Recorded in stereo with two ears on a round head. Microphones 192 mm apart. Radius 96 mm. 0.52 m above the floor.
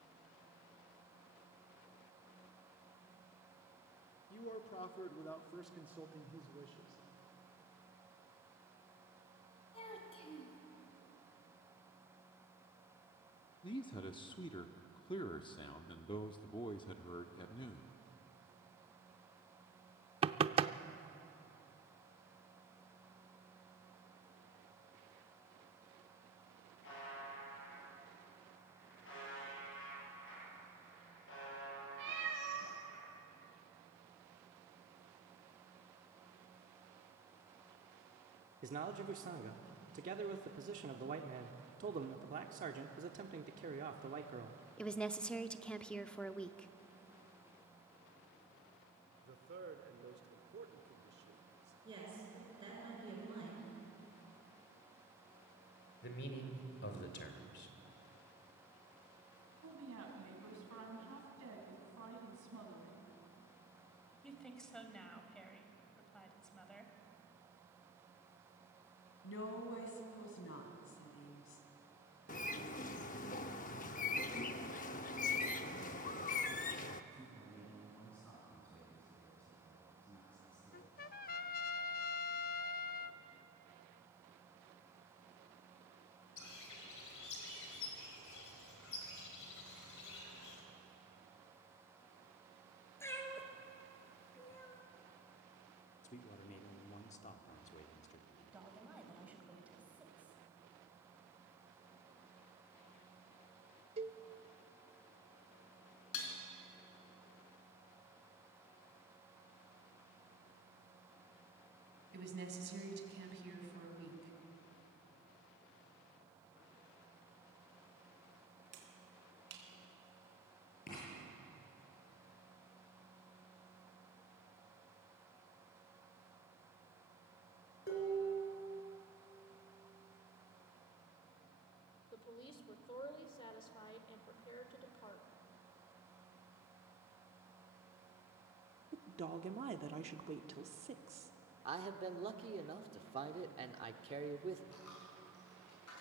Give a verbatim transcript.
You are proffered without first consulting his wishes. These had a sweeter, clearer sound than those the boys had heard at noon. His knowledge of Usanga, together with the position of the white man, told him that the black sergeant was attempting to carry off the white girl. It was necessary to camp here for a week. The third and most important condition is... Yes, that might be a blank. The meaning of the terms. Pull me out, neighbors, for I'm half dead with fright and smothering. You think so now, Harry, replied his mother. No, I suppose not, said Ames. Sweetwater made only one stop on its way to Mister Dog alive, and I should go into six. It was necessary to camp here for a week. The police were thoroughly satisfied and prepared to depart. What dog am I that I should wait till six? I have been lucky enough to find it, and I carry it with me.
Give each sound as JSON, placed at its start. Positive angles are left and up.
{"t": 4.3, "sound": "a man speaking", "side_deg": 40, "distance_m": 1.2}
{"t": 9.7, "sound": "a child speaking", "side_deg": 30, "distance_m": 3.0}
{"t": 13.6, "sound": "a man speaking", "side_deg": 20, "distance_m": 0.7}
{"t": 20.2, "sound": "knocking", "side_deg": -25, "distance_m": 0.6}
{"t": 26.8, "sound": "a buzzer", "side_deg": 60, "distance_m": 9.0}
{"t": 32.0, "sound": "a cat meowing", "side_deg": -55, "distance_m": 4.0}
{"t": 38.6, "sound": "a man speaking", "side_deg": -40, "distance_m": 1.0}
{"t": 44.8, "sound": "a woman speaking", "side_deg": 5, "distance_m": 0.7}
{"t": 49.2, "sound": "a man speaking", "side_deg": -50, "distance_m": 1.3}
{"t": 51.8, "sound": "a woman speaking", "side_deg": -20, "distance_m": 6.5}
{"t": 56.0, "sound": "a man speaking", "side_deg": 55, "distance_m": 2.5}
{"t": 59.6, "sound": "a woman speaking", "side_deg": -80, "distance_m": 4.0}
{"t": 64.2, "sound": "a woman speaking", "side_deg": 5, "distance_m": 2.5}
{"t": 69.2, "sound": "a woman speaking", "side_deg": 70, "distance_m": 3.5}
{"t": 72.3, "sound": "a bird", "side_deg": 40, "distance_m": 0.8}
{"t": 77.1, "sound": "a man speaking", "side_deg": 5, "distance_m": 4.0}
{"t": 80.7, "sound": "a trumpet", "side_deg": 45, "distance_m": 0.6}
{"t": 86.4, "sound": "a bird", "side_deg": 70, "distance_m": 3.5}
{"t": 93.0, "sound": "a cat meowing", "side_deg": 15, "distance_m": 2.5}
{"t": 96.0, "sound": "a man speaking", "side_deg": 35, "distance_m": 1.3}
{"t": 98.3, "sound": "a woman speaking", "side_deg": -10, "distance_m": 3.5}
{"t": 104.0, "sound": "a cowbell", "side_deg": -30, "distance_m": 0.7}
{"t": 106.1, "sound": "dishes clattering", "side_deg": 70, "distance_m": 3.5}
{"t": 112.1, "sound": "a woman speaking", "side_deg": -50, "distance_m": 4.0}
{"t": 118.7, "sound": "a finger snap", "side_deg": -55, "distance_m": 4.5}
{"t": 120.9, "sound": "writing", "side_deg": 45, "distance_m": 8.5}
{"t": 127.9, "sound": "dishes clattering", "side_deg": 45, "distance_m": 4.5}
{"t": 132.1, "sound": "a woman speaking", "side_deg": 25, "distance_m": 1.5}
{"t": 138.9, "sound": "a woman speaking", "side_deg": -30, "distance_m": 0.8}
{"t": 141.7, "sound": "a man speaking", "side_deg": -25, "distance_m": 1.1}
{"t": 144.7, "sound": "a dropped coin", "side_deg": 85, "distance_m": 9.0}